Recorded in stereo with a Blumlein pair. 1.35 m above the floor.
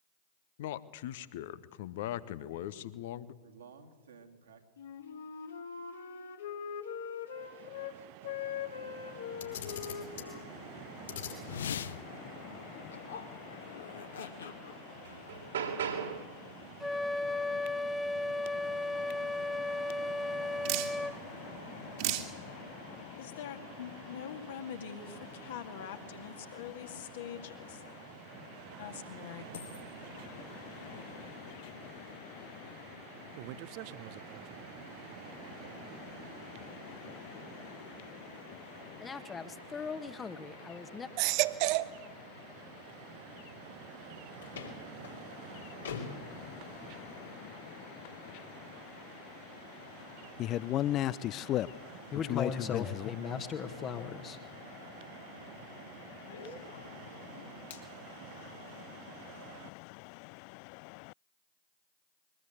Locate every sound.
0.6 s a man speaking: 55° left, 1.0 m
3.4 s a man speaking: 65° right, 2.5 m
4.8 s a flute: 70° left, 2 m
9.4 s a camera shutter: 65° left, 5 m
11.4 s a whoosh: 65° left, 0.6 m
12.9 s a zipper: 70° left, 2.5 m
15.1 s hammering: 65° right, 2.5 m
16.8 s a flute: 5° left, 0.9 m
20.6 s dripping: 45° right, 2 m
23.2 s a woman speaking: 55° left, 2 m
29.5 s a dropped coin: 65° left, 5 m
33.4 s a man speaking: 45° right, 0.8 m
39.0 s a man speaking: 15° left, 1.3 m
41.2 s a baby crying: 45° right, 0.7 m
44.4 s a door slam: 70° left, 3.5 m
50.4 s a man speaking: 35° left, 0.5 m
52.1 s a man speaking: 30° left, 1.5 m
56.2 s a man speaking: 60° left, 5.5 m
57.7 s a finger snap: 60° left, 2.5 m